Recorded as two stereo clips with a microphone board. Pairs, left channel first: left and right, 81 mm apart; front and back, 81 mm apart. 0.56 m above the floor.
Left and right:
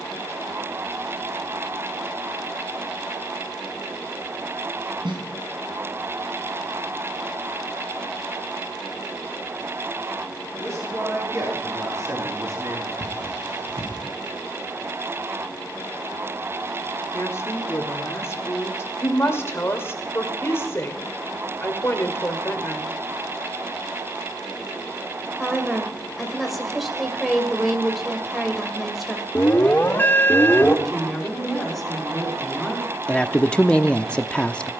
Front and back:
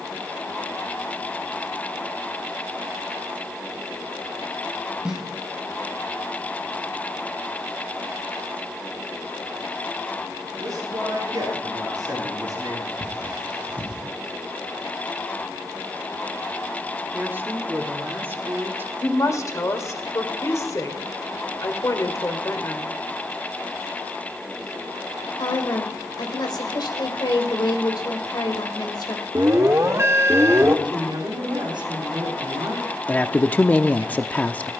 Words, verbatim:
If we were the last fruit, you must tell us for his sake. I pointed toward Ventnor. However, I cannot sufficiently praise the way in which you have carried on your instructions. And after the two maniacs had passed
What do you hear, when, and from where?
5.0 s a snare drum: 100° right, 4.5 m
10.6 s a man speaking: 140° right, 8.5 m
13.0 s cutlery clinking: 105° right, 4 m
17.1 s a woman speaking: 130° left, 1.7 m
19.0 s a woman speaking: 35° left, 2.5 m
25.4 s a woman speaking: straight ahead, 2.5 m
29.4 s an alarm: 145° left, 1.6 m
30.9 s a woman speaking: straight behind, 4.5 m
33.1 s a man speaking: 35° left, 0.6 m